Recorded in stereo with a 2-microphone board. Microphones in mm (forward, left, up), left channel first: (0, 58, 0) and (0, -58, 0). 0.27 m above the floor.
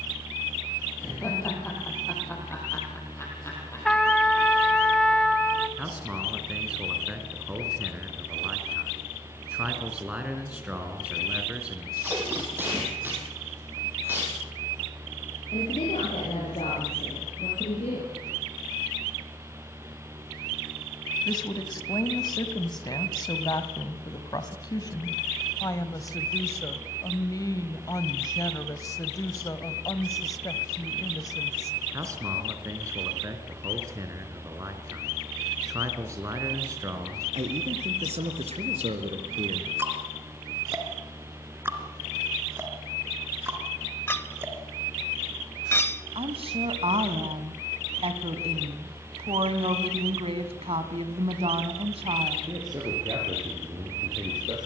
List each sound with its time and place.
1.0 s laughter: 20° left (ahead or behind), 9.5 m
3.9 s a trumpet: 5° left (ahead or behind), 1.2 m
5.8 s a man speaking: 10° right (ahead or behind), 4 m
12.0 s tape being pulled: 15° right (ahead or behind), 5.5 m
15.5 s a woman speaking: 70° left (ahead or behind), 8 m
21.2 s a woman speaking: 35° left (ahead or behind), 1.9 m
25.6 s a woman speaking: 30° left (ahead or behind), 1.4 m
31.9 s a man speaking: 25° right (ahead or behind), 3 m
37.4 s a man speaking: 65° right (ahead or behind), 3 m
39.8 s ticking: 20° right (ahead or behind), 2.5 m
44.1 s a clink: 20° left (ahead or behind), 0.6 m
46.1 s a woman speaking: 55° right (ahead or behind), 2 m
52.5 s a man speaking: 30° right (ahead or behind), 5 m